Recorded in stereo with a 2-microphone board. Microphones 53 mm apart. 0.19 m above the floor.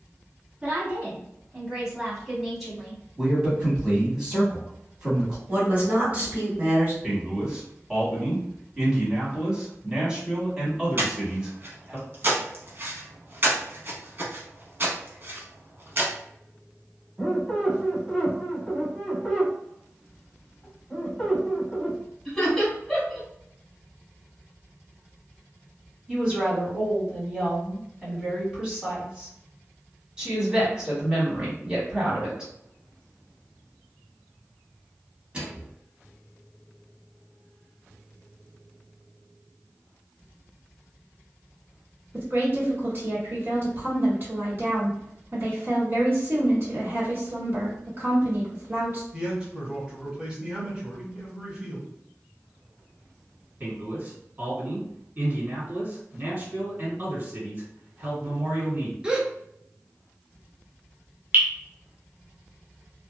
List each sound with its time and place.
0.6 s a woman speaking: 30° right (ahead or behind), 1.5 m; by 3.0 s 5° left (ahead or behind), 1.2 m
3.2 s a man speaking: 15° right (ahead or behind), 1.2 m
5.5 s a woman speaking: 30° right (ahead or behind), 1.9 m
7.0 s a man speaking: 15° right (ahead or behind), 1.2 m
11.0 s breathing: 45° right (ahead or behind), 0.8 m
17.2 s a squeak: 10° right (ahead or behind), 0.9 m
22.2 s laughter: centre (ahead or behind), 1.4 m
26.1 s a woman speaking: 15° right (ahead or behind), 1.7 m
30.2 s a woman speaking: 15° right (ahead or behind), 1.2 m
35.3 s a microwave: 20° right (ahead or behind), 0.8 m
42.1 s a woman speaking: 50° right (ahead or behind), 1.4 m
49.1 s a man speaking: 15° right (ahead or behind), 1.2 m
53.6 s a man speaking: 45° right (ahead or behind), 1.9 m
59.0 s a gasp: 15° right (ahead or behind), 0.6 m
61.3 s dripping: 35° right (ahead or behind), 1.0 m